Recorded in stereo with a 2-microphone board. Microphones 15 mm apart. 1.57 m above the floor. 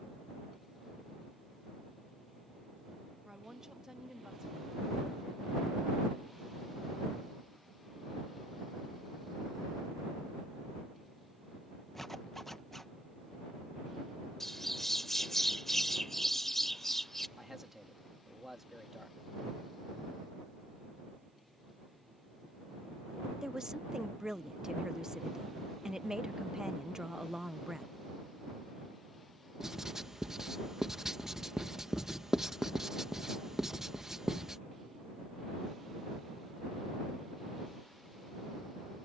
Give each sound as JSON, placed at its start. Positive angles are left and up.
{"t": 3.2, "sound": "a woman speaking", "side_deg": -50}
{"t": 11.9, "sound": "a zipper", "side_deg": 20}
{"t": 14.4, "sound": "a bird", "side_deg": 20}
{"t": 17.4, "sound": "a man speaking", "side_deg": -20}
{"t": 23.4, "sound": "a woman speaking", "side_deg": -40}
{"t": 29.6, "sound": "writing", "side_deg": -30}